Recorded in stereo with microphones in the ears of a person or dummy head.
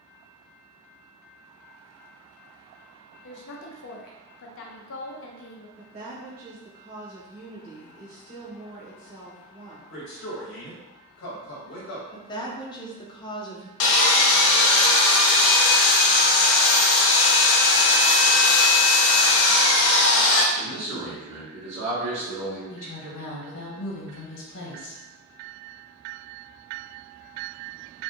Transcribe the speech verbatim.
There's nothing for it, but that we go and be one. But that which is the cause of unity is still more itself one. Great story, ain't it? Come, come, wake up. But that which is the cause of... In this arrangement, it is obvious that only... He turned around without moving from his place.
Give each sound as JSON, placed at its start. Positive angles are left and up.
{"t": 3.2, "sound": "a woman speaking", "side_deg": 65, "distance_m": 0.5}
{"t": 5.8, "sound": "a woman speaking", "side_deg": -40, "distance_m": 0.7}
{"t": 9.9, "sound": "a man speaking", "side_deg": 65, "distance_m": 0.9}
{"t": 12.1, "sound": "a woman speaking", "side_deg": 20, "distance_m": 0.6}
{"t": 13.8, "sound": "sawing", "side_deg": 65, "distance_m": 0.5}
{"t": 20.6, "sound": "a man speaking", "side_deg": -35, "distance_m": 1.4}
{"t": 22.7, "sound": "a woman speaking", "side_deg": 65, "distance_m": 1.2}